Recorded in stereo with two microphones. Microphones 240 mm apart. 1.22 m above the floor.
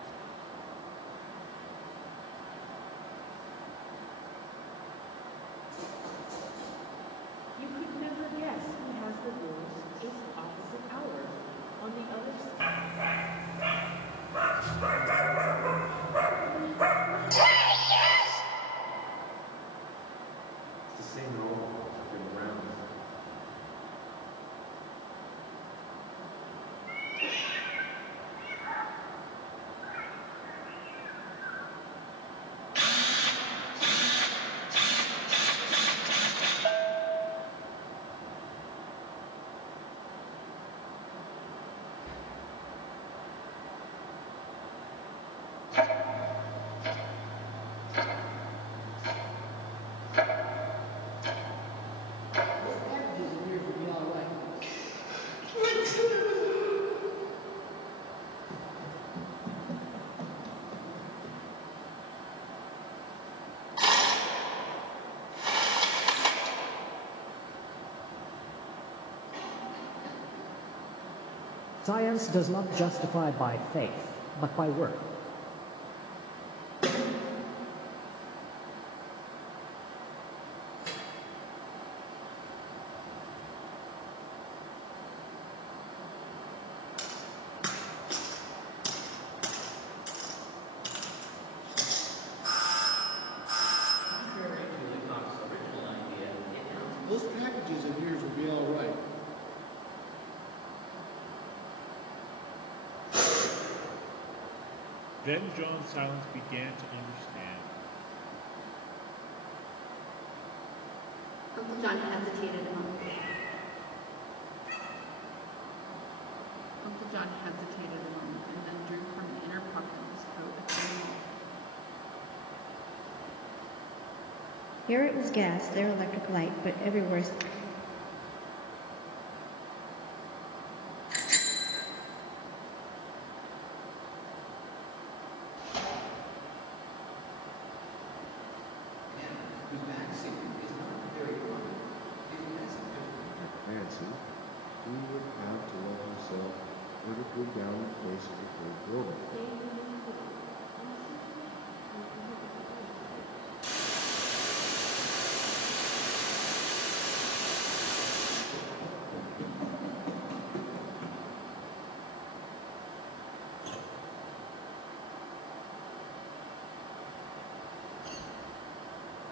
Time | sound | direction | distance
5.8 | running footsteps | 60° left (ahead or behind) | 5 m
7.6 | a woman speaking | 15° left (ahead or behind) | 2 m
12.6 | a dog barking | 15° right (ahead or behind) | 1.1 m
17.3 | a scream | 40° left (ahead or behind) | 0.8 m
20.9 | a man speaking | 55° right (ahead or behind) | 2 m
26.9 | a cat meowing | 35° left (ahead or behind) | 1.0 m
32.8 | a drill | 30° right (ahead or behind) | 2.5 m
36.6 | a bell | 35° right (ahead or behind) | 1.0 m
42.1 | a door slam | 60° left (ahead or behind) | 2 m
45.7 | ticking | 45° left (ahead or behind) | 1.9 m
52.6 | a man speaking | 35° left (ahead or behind) | 7 m
54.6 | a sneeze | 40° left (ahead or behind) | 4.5 m
58.5 | running footsteps | 10° right (ahead or behind) | 4 m
63.8 | a rattle | 20° right (ahead or behind) | 1.9 m
69.3 | a cough | 20° left (ahead or behind) | 5.5 m
71.8 | a man speaking | 10° left (ahead or behind) | 0.5 m
76.8 | a snare drum | 5° left (ahead or behind) | 3 m
80.8 | dripping | 10° left (ahead or behind) | 3 m
87.0 | a dropped coin | 5° right (ahead or behind) | 3 m
92.4 | a doorbell | 55° left (ahead or behind) | 4 m
94.1 | a man speaking | 65° left (ahead or behind) | 4.5 m
97.0 | a man speaking | 50° right (ahead or behind) | 1.5 m
103.1 | breathing | 20° right (ahead or behind) | 1.1 m
105.2 | a man speaking | 40° right (ahead or behind) | 0.6 m
111.5 | a woman speaking | 80° left | 3 m
112.9 | a cat meowing | 45° left (ahead or behind) | 3 m
116.8 | a woman speaking | 70° right (ahead or behind) | 1.1 m
120.7 | a dropped coin | 70° left (ahead or behind) | 2 m
124.9 | a woman speaking | 40° left (ahead or behind) | 0.6 m
127.4 | a finger snap | 75° right (ahead or behind) | 1.2 m
131.1 | a bicycle bell | 35° right (ahead or behind) | 2 m
135.6 | tearing paper | 80° left | 6.5 m
139.1 | a man speaking | 75° left (ahead or behind) | 6 m
143.2 | a man speaking | 55° left (ahead or behind) | 0.7 m
149.2 | a woman speaking | 50° left (ahead or behind) | 1.7 m
153.6 | a hiss | 70° left (ahead or behind) | 2.5 m
158.5 | running footsteps | 30° left (ahead or behind) | 5 m
163.7 | a clunk | 65° right (ahead or behind) | 1.2 m
168.1 | a cough | 60° right (ahead or behind) | 1.2 m